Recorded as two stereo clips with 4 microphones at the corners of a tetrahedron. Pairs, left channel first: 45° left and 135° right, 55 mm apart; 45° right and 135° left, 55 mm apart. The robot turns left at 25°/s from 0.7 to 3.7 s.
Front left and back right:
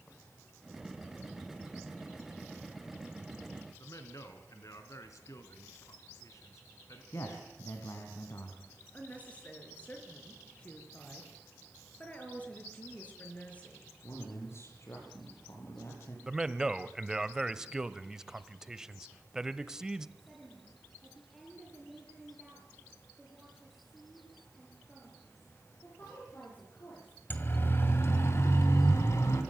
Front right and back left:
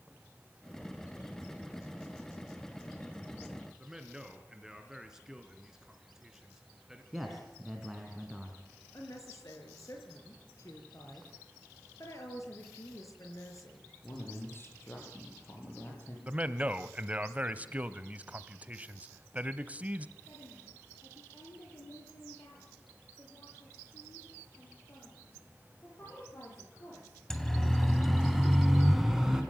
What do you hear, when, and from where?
3.8 s a man speaking: 55° left, 3 m
7.1 s a man speaking: 50° left, 3 m
8.9 s a woman speaking: 20° right, 5 m
14.0 s a man speaking: 5° left, 8.5 m
16.3 s a man speaking: 155° left, 1.0 m
20.2 s a woman speaking: 50° right, 5.5 m
25.8 s a woman speaking: straight ahead, 9.5 m
27.3 s a siren: 35° left, 2.5 m; by 29.4 s 55° left, 3.5 m